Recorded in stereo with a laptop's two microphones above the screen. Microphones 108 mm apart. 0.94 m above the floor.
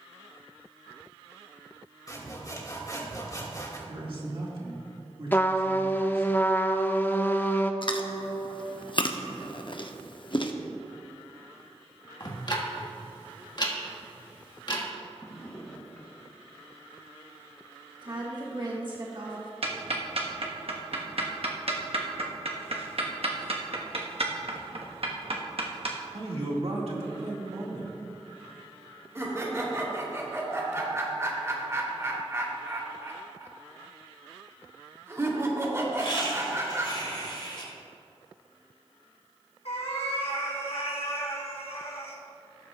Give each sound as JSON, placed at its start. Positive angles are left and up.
{"t": 2.1, "sound": "sawing", "side_deg": 30, "distance_m": 2.5}
{"t": 3.9, "sound": "a man speaking", "side_deg": -55, "distance_m": 1.9}
{"t": 5.3, "sound": "a trumpet", "side_deg": 20, "distance_m": 0.7}
{"t": 7.8, "sound": "chewing", "side_deg": 50, "distance_m": 0.7}
{"t": 12.2, "sound": "ticking", "side_deg": 45, "distance_m": 1.5}
{"t": 15.2, "sound": "a drawer", "side_deg": 15, "distance_m": 2.0}
{"t": 18.0, "sound": "a woman speaking", "side_deg": -45, "distance_m": 1.3}
{"t": 19.6, "sound": "ticking", "side_deg": -60, "distance_m": 1.2}
{"t": 26.1, "sound": "a man speaking", "side_deg": -70, "distance_m": 2.0}
{"t": 29.1, "sound": "laughter", "side_deg": -25, "distance_m": 3.0}
{"t": 36.0, "sound": "laughter", "side_deg": 55, "distance_m": 3.0}
{"t": 39.6, "sound": "a cat meowing", "side_deg": 70, "distance_m": 1.7}